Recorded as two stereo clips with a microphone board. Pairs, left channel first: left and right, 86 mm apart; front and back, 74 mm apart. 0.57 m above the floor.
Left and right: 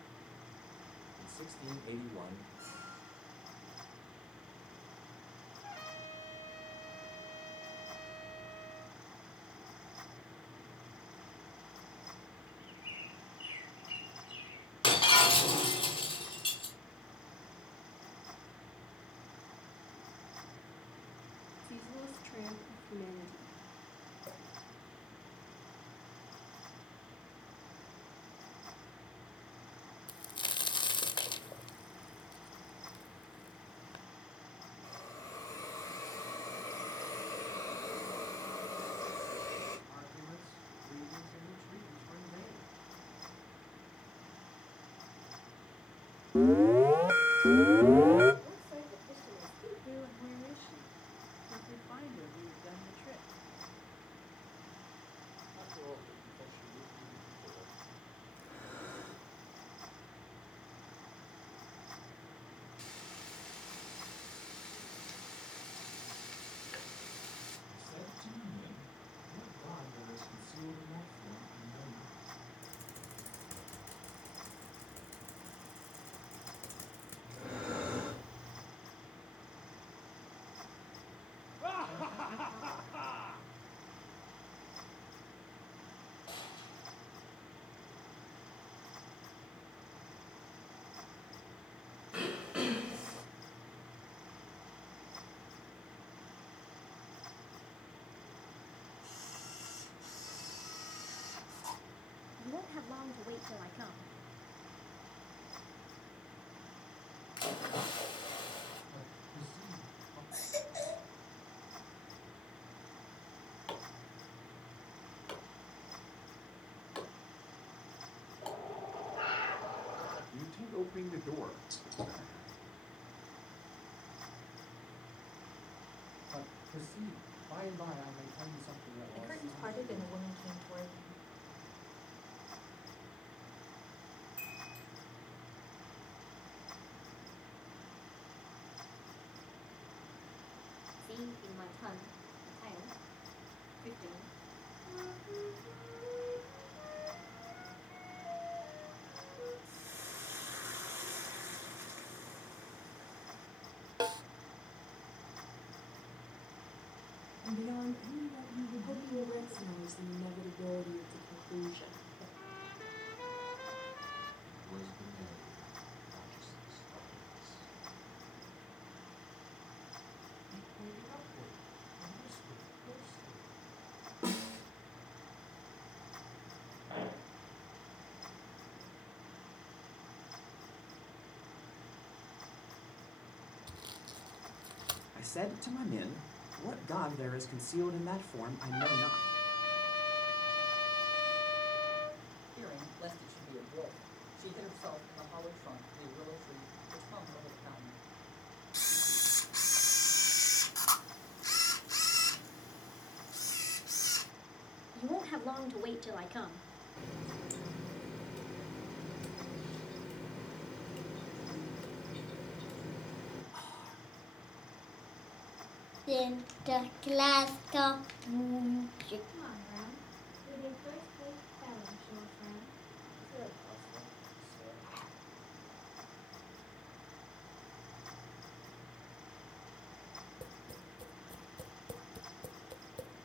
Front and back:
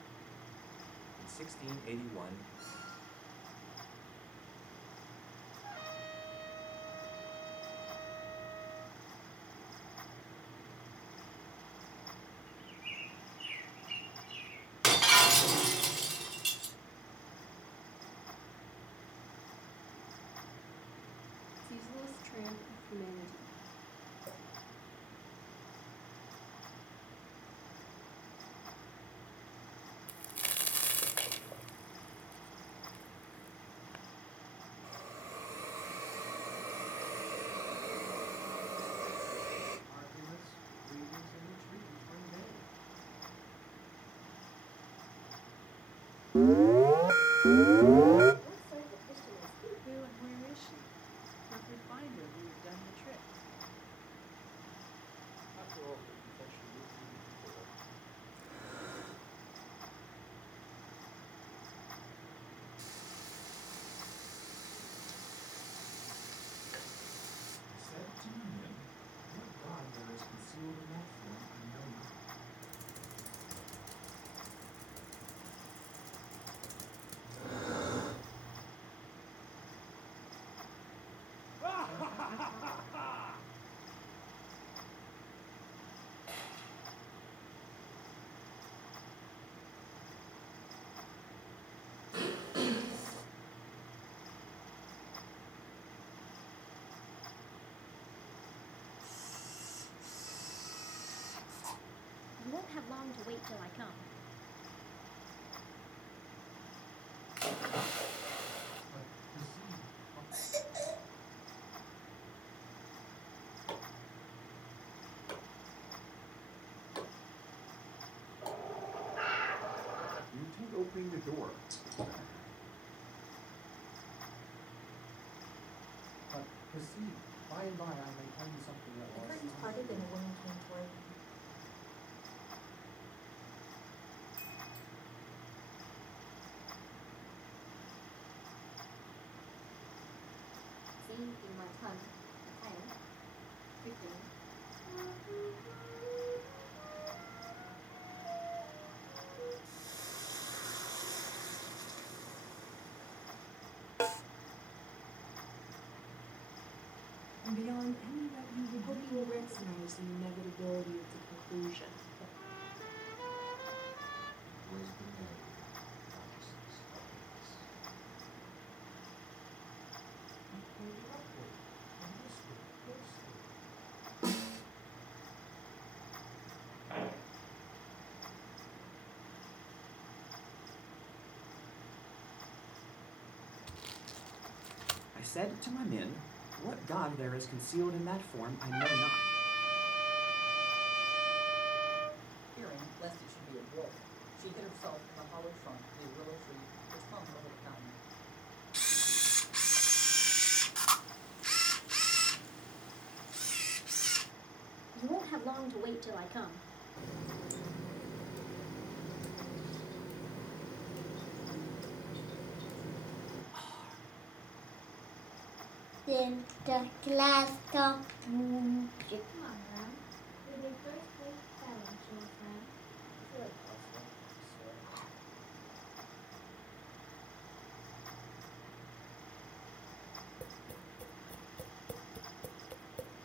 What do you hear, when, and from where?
1.2 s a man speaking: 85° right, 1.7 m
2.6 s a squeak: 30° right, 1.3 m
5.6 s a trumpet: 35° left, 4 m
12.4 s a bird: 75° left, 4.5 m
14.8 s breaking glass: 90° left, 3.5 m
21.6 s a woman speaking: 35° left, 1.0 m
24.3 s a clink: 15° right, 1.8 m
30.1 s a crack: 65° left, 0.5 m
34.8 s a hiss: 140° left, 2 m
39.9 s a man speaking: 30° left, 4 m
46.4 s an alarm: 150° right, 0.5 m
48.4 s a woman speaking: 40° right, 1.7 m
49.9 s a woman speaking: 70° left, 0.7 m
55.6 s a man speaking: 120° right, 1.7 m
58.3 s breathing: 140° left, 0.9 m
62.8 s frying: 170° left, 1.5 m
67.7 s a man speaking: 55° left, 5 m
72.6 s typing on a keyboard: 150° left, 1.2 m
77.2 s breathing: 10° right, 2.5 m
81.6 s laughter: 20° left, 0.9 m
86.3 s a gunshot: 65° left, 1.6 m
92.1 s throat clearing: 170° right, 1.6 m
99.0 s a camera shutter: 40° left, 4.5 m
102.4 s a woman speaking: 70° right, 0.7 m
107.4 s a splash: 75° left, 2.5 m
108.9 s a man speaking: 70° left, 5.5 m
110.3 s a baby crying: 145° left, 2.5 m
113.7 s chopping: 10° left, 4.5 m
118.4 s a bird: 70° left, 4.5 m
120.3 s a man speaking: 170° left, 1.1 m
121.7 s a gunshot: 45° left, 3.5 m
126.3 s a man speaking: 35° right, 3 m
129.1 s a woman speaking: 10° left, 1.8 m
134.4 s a chime: 20° left, 4 m
141.0 s a woman speaking: 175° right, 1.7 m
144.8 s a flute: 20° left, 5 m
149.7 s frying: 25° right, 2 m
154.0 s a snare drum: 55° right, 0.5 m
157.4 s a woman speaking: 95° left, 3.5 m
158.8 s a woman speaking: 75° left, 1.5 m
162.3 s a trumpet: 25° left, 5 m
164.4 s a man speaking: 175° right, 3.5 m
170.5 s a man speaking: 5° left, 4 m
174.2 s a snare drum: 145° right, 1.9 m
176.9 s a pop: 115° right, 3 m
183.7 s sawing: 80° right, 0.5 m
185.2 s a man speaking: 50° left, 1.0 m
188.7 s a trumpet: 95° left, 1.3 m
192.6 s a man speaking: 140° right, 1.9 m
198.7 s a camera shutter: 75° left, 0.7 m
204.9 s a woman speaking: 175° right, 1.3 m
207.0 s a running tap: 10° left, 1.2 m
213.5 s whispering: 70° left, 1.0 m
216.1 s singing: straight behind, 1.3 m
219.3 s a woman speaking: 10° left, 3.5 m
223.2 s a man speaking: 5° left, 2 m
224.8 s a zipper: 15° left, 1.8 m
230.4 s tapping: 70° right, 0.6 m